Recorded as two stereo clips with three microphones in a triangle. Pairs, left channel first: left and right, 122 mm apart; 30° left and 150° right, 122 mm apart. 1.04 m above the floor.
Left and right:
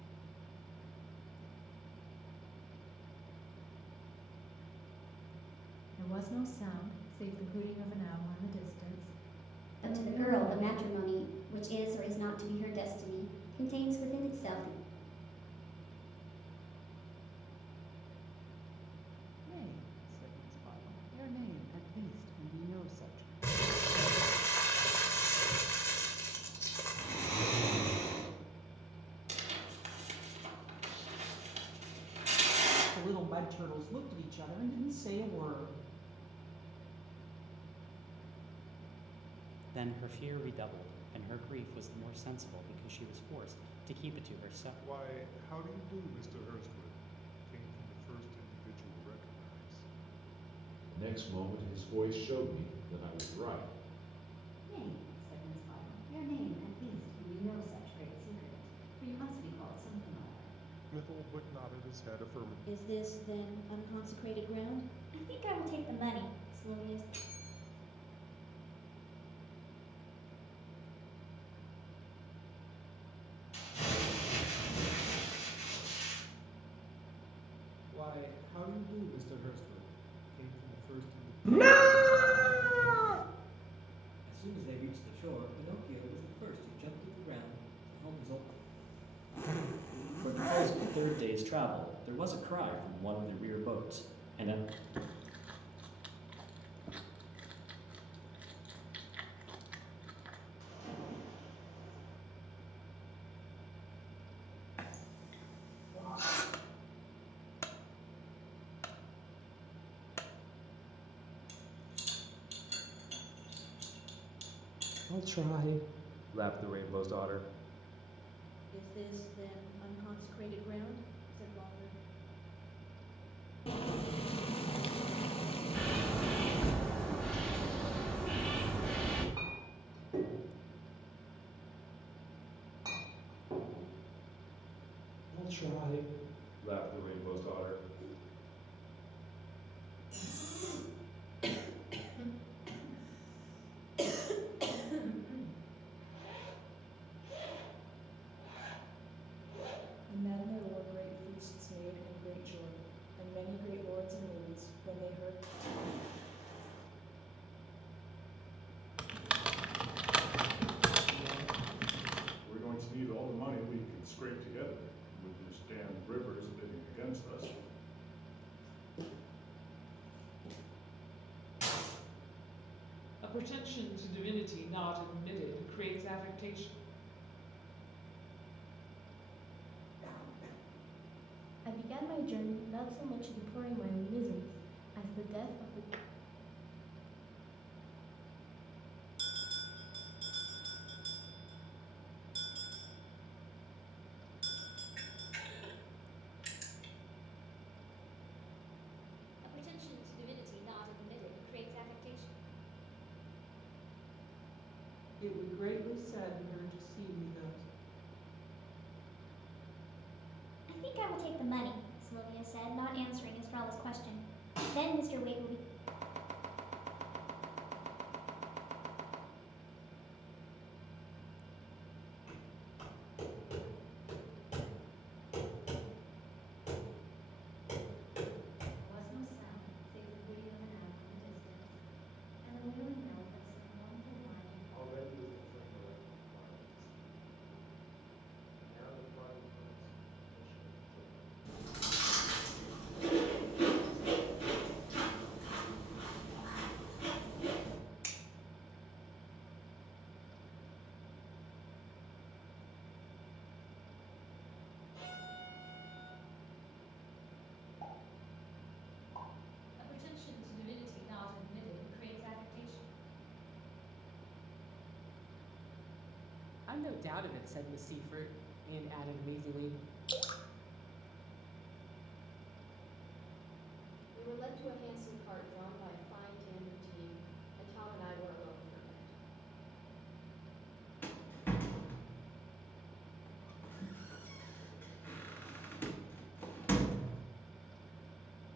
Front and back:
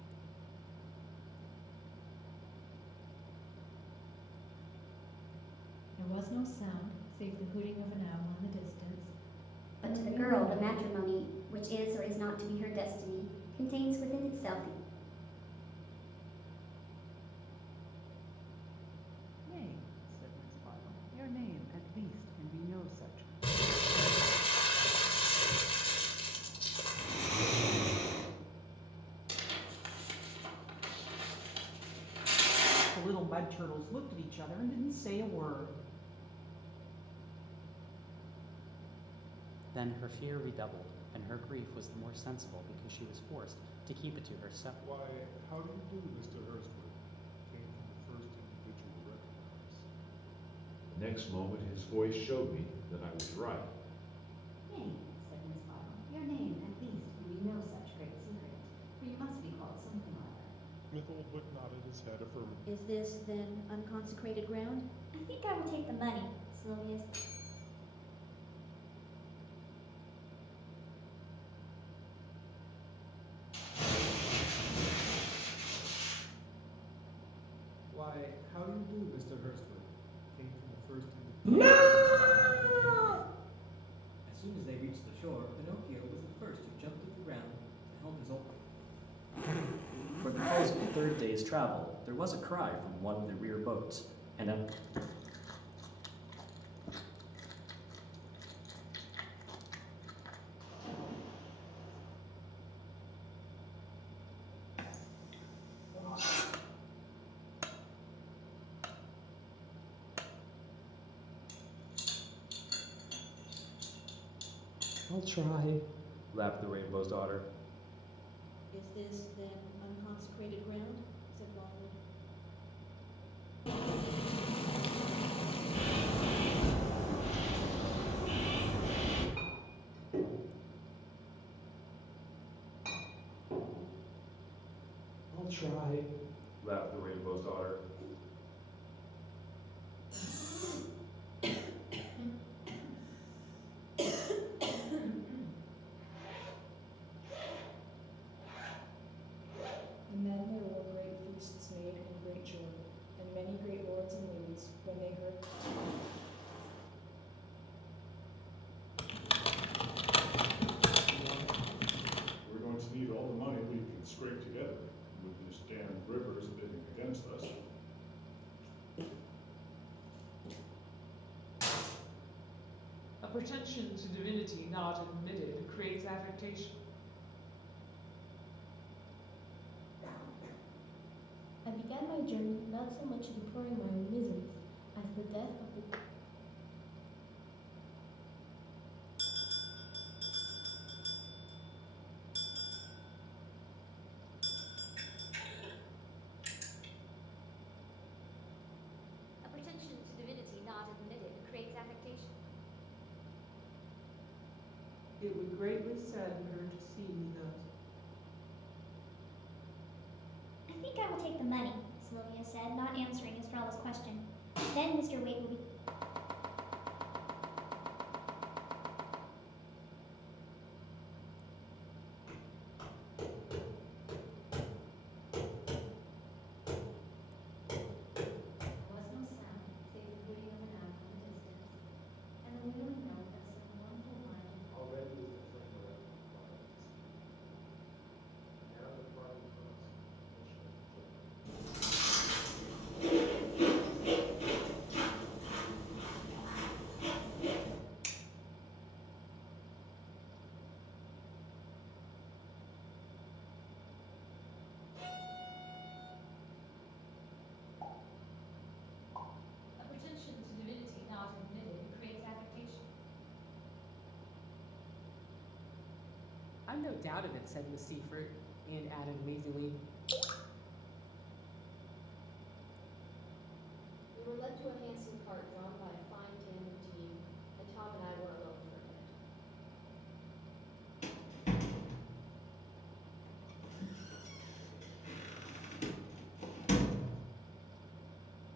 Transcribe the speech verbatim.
There was no sound save the hooting of an owl in the distance. But to the girl, the matrimony, which is or is not to be her destiny, contains within itself the... Nay, said Miss Barlow, your name, at least, can be no such. The little mud turtles looked at each other and didn't say a word. Then her fear redoubled, and her grief was the more sensible because she was forced to keep it to herself. Why, how do you do, Mister Hurstwood? Came from the first individual recognized. The next moment his voice showed me that I was right. Nay, said Miss Barlow, your name, at least, can be no such great secret, for you must be called something or other. Smith Oldwick nodded his head affirmatively. Is this, then, unconsecrated ground? I think I will take the money, slowly as... Why, how do you do, Mister Hurstwood? Came from the first individual. As soon as they reached the shore, Pinocchio was the first to jump to the ground to help his old... For the cause of the third day's travel, there was a cry from one of the rear boats, and a... I'll try, laughed the Rainbow's Daughter. Is this, then, unconsecrated ground? Said Walter. I'll try, laughed the Rainbow's Daughter. And then there were great feasts made and great joy, and many great lords and ladies, when they heard... We're going to need all the money we can scrape together, with this damned Rivers bidding against us. A pretension to divinity not admitted creates affectation. I began my journey not so much deploring my own miseries as the death of the... A pretension to divinity not admitted creates affectation. It would greatly sadden her to see me thus. I think I will take the money, Sylvia said, not answering Estralla's question. Then Mister Waite will be... There was no sound save the hooting of an owl in the distance, and the wailing note of some mournful-minded... Already was the flame around me far to speak of glory. Now the parting promise of the completion of the journey. A pretension to divinity not admitted creates affectation. I've no doubt of it, said Miss Seyffert, and added amazingly, We were led to a handsome cart drawn by a fine tandem team, and Tom and I were alone for a minute.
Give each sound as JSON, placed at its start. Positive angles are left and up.
{"t": 6.0, "sound": "a woman speaking", "azimuth_deg": 25, "distance_m": 1.2}
{"t": 9.8, "sound": "a woman speaking", "azimuth_deg": 105, "distance_m": 1.5}
{"t": 19.5, "sound": "a woman speaking", "azimuth_deg": -105, "distance_m": 0.7}
{"t": 23.4, "sound": "crumpling", "azimuth_deg": 30, "distance_m": 0.9}
{"t": 27.0, "sound": "snoring", "azimuth_deg": 35, "distance_m": 4.0}
{"t": 29.3, "sound": "tearing paper", "azimuth_deg": -110, "distance_m": 1.4}
{"t": 33.0, "sound": "a woman speaking", "azimuth_deg": -45, "distance_m": 0.7}
{"t": 39.7, "sound": "a man speaking", "azimuth_deg": -100, "distance_m": 0.6}
{"t": 44.8, "sound": "a man speaking", "azimuth_deg": 175, "distance_m": 0.8}
{"t": 50.9, "sound": "a man speaking", "azimuth_deg": -50, "distance_m": 1.0}
{"t": 53.2, "sound": "a pop", "azimuth_deg": 45, "distance_m": 1.9}
{"t": 54.6, "sound": "a woman speaking", "azimuth_deg": 170, "distance_m": 2.5}
{"t": 60.9, "sound": "a man speaking", "azimuth_deg": -150, "distance_m": 0.6}
{"t": 62.7, "sound": "a woman speaking", "azimuth_deg": 110, "distance_m": 0.9}
{"t": 65.1, "sound": "a woman speaking", "azimuth_deg": -105, "distance_m": 1.4}
{"t": 67.1, "sound": "a bell", "azimuth_deg": 95, "distance_m": 2.5}
{"t": 73.5, "sound": "crumpling", "azimuth_deg": 65, "distance_m": 3.0}
{"t": 77.9, "sound": "a man speaking", "azimuth_deg": -115, "distance_m": 0.9}
{"t": 81.5, "sound": "a scream", "azimuth_deg": 175, "distance_m": 0.6}
{"t": 84.3, "sound": "a man speaking", "azimuth_deg": -110, "distance_m": 1.1}
{"t": 88.5, "sound": "a zipper", "azimuth_deg": 75, "distance_m": 0.6}
{"t": 90.2, "sound": "a man speaking", "azimuth_deg": -90, "distance_m": 0.9}
{"t": 94.7, "sound": "chewing", "azimuth_deg": -20, "distance_m": 0.7}
{"t": 100.6, "sound": "a splash", "azimuth_deg": 80, "distance_m": 2.5}
{"t": 104.8, "sound": "a running tap", "azimuth_deg": 20, "distance_m": 0.9}
{"t": 106.5, "sound": "a clunk", "azimuth_deg": 150, "distance_m": 0.6}
{"t": 111.5, "sound": "a rattle", "azimuth_deg": -105, "distance_m": 2.0}
{"t": 115.1, "sound": "a man speaking", "azimuth_deg": -125, "distance_m": 0.7}
{"t": 118.7, "sound": "a woman speaking", "azimuth_deg": 15, "distance_m": 1.3}
{"t": 123.7, "sound": "boiling", "azimuth_deg": 60, "distance_m": 0.5}
{"t": 125.7, "sound": "a bird", "azimuth_deg": 5, "distance_m": 1.1}
{"t": 129.4, "sound": "a clink", "azimuth_deg": -145, "distance_m": 1.8}
{"t": 135.3, "sound": "a man speaking", "azimuth_deg": 100, "distance_m": 2.0}
{"t": 138.0, "sound": "a whoosh", "azimuth_deg": 140, "distance_m": 2.5}
{"t": 140.1, "sound": "a zipper", "azimuth_deg": 80, "distance_m": 1.6}
{"t": 141.4, "sound": "a cough", "azimuth_deg": 180, "distance_m": 2.5}
{"t": 146.0, "sound": "a zipper", "azimuth_deg": 115, "distance_m": 2.0}
{"t": 150.1, "sound": "a woman speaking", "azimuth_deg": -160, "distance_m": 1.6}
{"t": 155.4, "sound": "a splash", "azimuth_deg": 80, "distance_m": 1.9}
{"t": 159.0, "sound": "typing on a keyboard", "azimuth_deg": -10, "distance_m": 0.5}
{"t": 162.5, "sound": "a man speaking", "azimuth_deg": 25, "distance_m": 1.6}
{"t": 167.4, "sound": "footsteps", "azimuth_deg": 145, "distance_m": 2.0}
{"t": 171.6, "sound": "dishes clattering", "azimuth_deg": 90, "distance_m": 3.5}
{"t": 173.2, "sound": "a woman speaking", "azimuth_deg": 85, "distance_m": 1.6}
{"t": 180.0, "sound": "a cough", "azimuth_deg": 80, "distance_m": 3.5}
{"t": 181.7, "sound": "a woman speaking", "azimuth_deg": -10, "distance_m": 1.3}
{"t": 185.9, "sound": "tapping", "azimuth_deg": -85, "distance_m": 0.5}
{"t": 189.2, "sound": "a bell", "azimuth_deg": -130, "distance_m": 1.9}
{"t": 195.0, "sound": "a camera shutter", "azimuth_deg": 180, "distance_m": 2.5}
{"t": 199.4, "sound": "a woman speaking", "azimuth_deg": -75, "distance_m": 1.0}
{"t": 205.2, "sound": "a woman speaking", "azimuth_deg": 145, "distance_m": 1.8}
{"t": 210.7, "sound": "a woman speaking", "azimuth_deg": 50, "distance_m": 1.4}
{"t": 214.6, "sound": "a snare drum", "azimuth_deg": 70, "distance_m": 3.0}
{"t": 215.9, "sound": "chopping", "azimuth_deg": -100, "distance_m": 0.7}
{"t": 222.3, "sound": "knocking", "azimuth_deg": 85, "distance_m": 3.5}
{"t": 228.8, "sound": "a woman speaking", "azimuth_deg": 75, "distance_m": 4.5}
{"t": 234.7, "sound": "a man speaking", "azimuth_deg": 90, "distance_m": 3.5}
{"t": 241.4, "sound": "chewing", "azimuth_deg": 55, "distance_m": 3.5}
{"t": 248.0, "sound": "scissors", "azimuth_deg": -160, "distance_m": 1.9}
{"t": 254.9, "sound": "a violin", "azimuth_deg": 150, "distance_m": 2.5}
{"t": 257.8, "sound": "a pop", "azimuth_deg": 100, "distance_m": 1.6}
{"t": 259.8, "sound": "a woman speaking", "azimuth_deg": 65, "distance_m": 4.5}
{"t": 266.7, "sound": "a man speaking", "azimuth_deg": -35, "distance_m": 0.8}
{"t": 270.1, "sound": "dripping", "azimuth_deg": 55, "distance_m": 0.5}
{"t": 274.1, "sound": "a woman speaking", "azimuth_deg": 75, "distance_m": 4.5}
{"t": 281.0, "sound": "a rattle", "azimuth_deg": 15, "distance_m": 0.9}